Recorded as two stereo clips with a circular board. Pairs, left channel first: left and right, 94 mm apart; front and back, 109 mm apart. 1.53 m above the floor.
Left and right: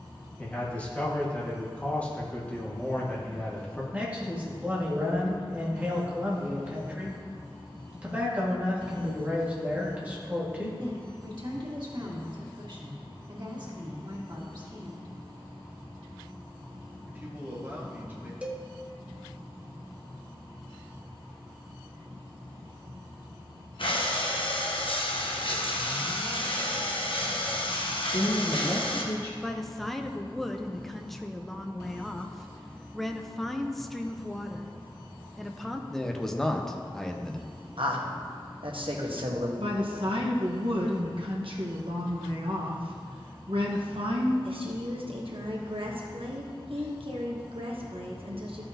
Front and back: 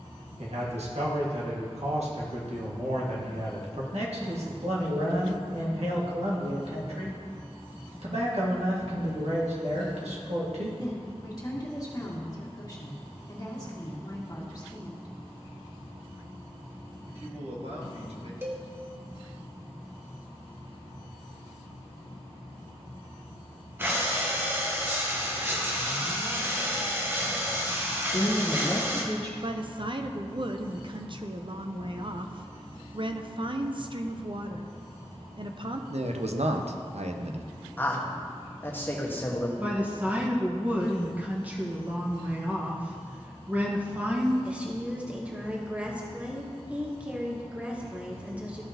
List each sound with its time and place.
0.4 s a man speaking: 165° left, 1.7 m
3.9 s a man speaking: 165° right, 1.9 m
10.8 s a woman speaking: 55° right, 1.9 m
17.1 s a man speaking: 155° right, 1.8 m
18.4 s a cowbell: 145° right, 0.8 m
23.8 s breathing: 110° left, 1.0 m
28.0 s a woman speaking: 80° left, 1.3 m
29.4 s a woman speaking: 175° left, 0.6 m
35.9 s a man speaking: 175° left, 0.7 m
37.8 s a man speaking: 70° right, 1.2 m
39.6 s a woman speaking: 105° right, 1.3 m
44.4 s a woman speaking: 100° right, 1.1 m